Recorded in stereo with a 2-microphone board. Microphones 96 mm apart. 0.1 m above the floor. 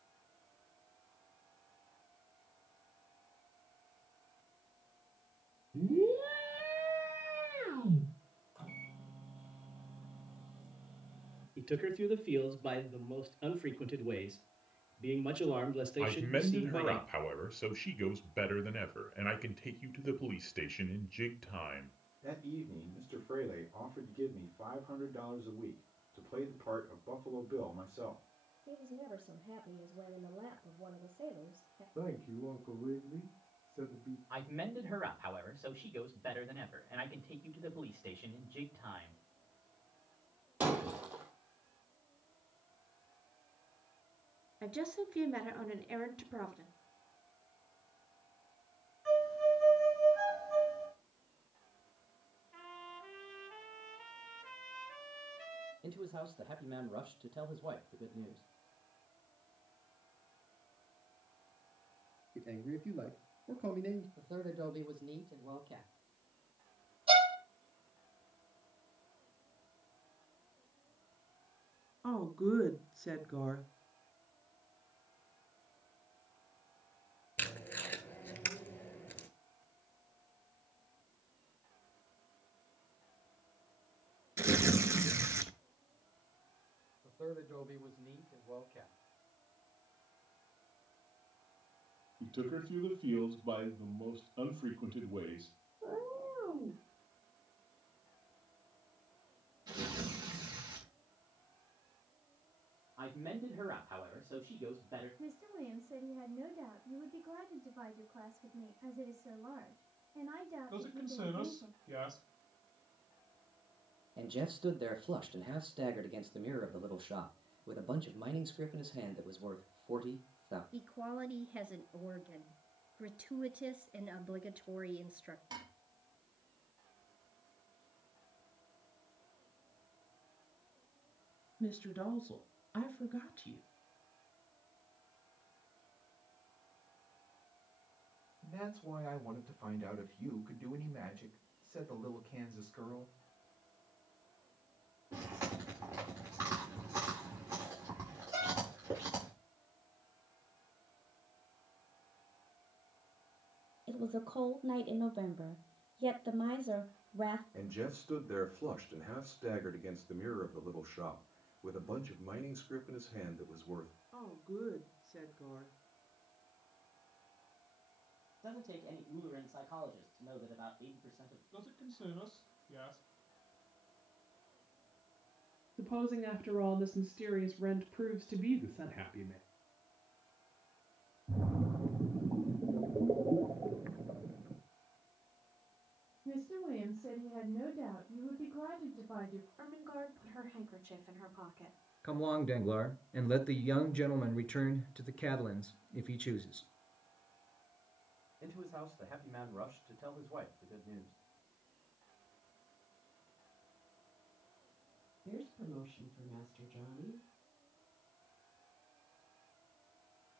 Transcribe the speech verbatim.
He took her through the fields by the most unfrequented ways, being much alarmed lest they I've should be seen by I've mended her up, however, so she goes better than ever, and I can take you to the police station in jig time. That evening, Mister Fraley offered to give me five hundred dollars a week to play the part of Buffalo Bill myself. He was never so happy as when in the lap of one of the sailors. Thank you, Uncle Wiggily, said the bee. I've mended her up, however, so she goes better than ever, and I can take you to the police station in jig time. I've just sent Fiammetta on an errand to Providence. Into his house, the happy man rushed to tell his wife the good news. Get angry if you like, or call me names. The third adobe was neat and well kept. Oh, good, said Garth. The third adobe was neat and well kept. He took her through the fields by the most unfrequented ways. Oh. I've mended her up, however, so she goes better. Mister Williams said he had no doubt you would be glad to divide your class with me, as it is so large. And I doubt Does it concern us? He asked. And Jeff stood there flushed and half staggered against the mirror of the little shop, with a bunch of mining scrip in his hand that was worth forty thousand. Equality has an organ, gratuitous and obligatory instruction. Mister Dalzell, I forgot you. That's why I wanted to find out if you could do any magic, said the little Kansas girl. It was a cold night in November, yet the miser wrath. And Jeff stood there flushed and half staggered against the mirror of the little shop, with a bunch of mining scrip in his hand that was worth. Oh, good, said Garth. It doesn't take any Ullering psychologist to know that about eighty percent of... Does it concern us? He asked. Supposing, after all, this mysterious rent proves to be this unhappy man. Mister Williams said he had no doubt you would be glad to divide your... Ermengarde put her handkerchief in her pocket. Come along, Danglars, and let the young gentleman return to the Catalans if he chooses. Into his house, the happy man rushed to tell his wife the good news. There's promotion for Master Johnny.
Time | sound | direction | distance
5.7 | a scream | 20° right (ahead or behind) | 3.5 m
8.6 | a microwave | 10° right (ahead or behind) | 3 m
11.6 | a man speaking | 10° right (ahead or behind) | 2 m
16.0 | a man speaking | centre (ahead or behind) | 1.7 m
22.2 | a man speaking | 30° right (ahead or behind) | 6.5 m
28.7 | a woman speaking | 60° right (ahead or behind) | 2.5 m
31.9 | a man speaking | 25° right (ahead or behind) | 4.5 m
34.3 | a man speaking | 25° right (ahead or behind) | 8.5 m
40.6 | breaking glass | 20° right (ahead or behind) | 2.5 m
44.6 | a woman speaking | 10° right (ahead or behind) | 1.9 m
49.0 | a violin | centre (ahead or behind) | 4.5 m
52.5 | a trumpet | centre (ahead or behind) | 2.5 m
55.8 | a man speaking | 60° right (ahead or behind) | 2.5 m
62.4 | a man speaking | 15° right (ahead or behind) | 1.9 m
64.2 | a man speaking | 60° right (ahead or behind) | 3 m
67.1 | a violin | 75° right (ahead or behind) | 1.1 m
72.0 | a woman speaking | centre (ahead or behind) | 1.1 m
77.4 | tape being pulled | 20° left (ahead or behind) | 1.1 m
84.4 | tearing paper | 30° right (ahead or behind) | 0.8 m
87.0 | a man speaking | 20° right (ahead or behind) | 8.5 m
92.2 | a man speaking | 60° right (ahead or behind) | 3.5 m
95.8 | a cat meowing | 25° right (ahead or behind) | 6 m
99.7 | tearing paper | 45° right (ahead or behind) | 4 m
103.0 | a man speaking | 30° right (ahead or behind) | 3.5 m
105.2 | a woman speaking | 35° right (ahead or behind) | 5.5 m
110.7 | a man speaking | 50° right (ahead or behind) | 4.5 m
114.2 | a man speaking | 65° right (ahead or behind) | 3 m
120.7 | a woman speaking | 15° right (ahead or behind) | 1.2 m
125.5 | dishes clattering | 50° right (ahead or behind) | 1.3 m
131.6 | a woman speaking | 15° left (ahead or behind) | 1.6 m
138.4 | a man speaking | 15° right (ahead or behind) | 6 m
145.1 | chewing | 25° right (ahead or behind) | 6.5 m
148.3 | a violin | 35° right (ahead or behind) | 5.5 m
153.9 | a woman speaking | 60° right (ahead or behind) | 2.5 m
157.5 | a man speaking | 25° right (ahead or behind) | 5 m
164.1 | a woman speaking | 5° right (ahead or behind) | 1.8 m
168.4 | a man speaking | 35° right (ahead or behind) | 4.5 m
171.5 | a man speaking | centre (ahead or behind) | 4.5 m
175.8 | a woman speaking | 15° right (ahead or behind) | 1.6 m
181.3 | a splash | 25° right (ahead or behind) | 1.1 m
186.2 | a woman speaking | centre (ahead or behind) | 4.5 m
189.6 | a woman speaking | 25° right (ahead or behind) | 5.5 m
192.0 | a man speaking | 10° left (ahead or behind) | 1.1 m
198.4 | a man speaking | 30° right (ahead or behind) | 7.5 m
205.2 | a woman speaking | 5° right (ahead or behind) | 3.5 m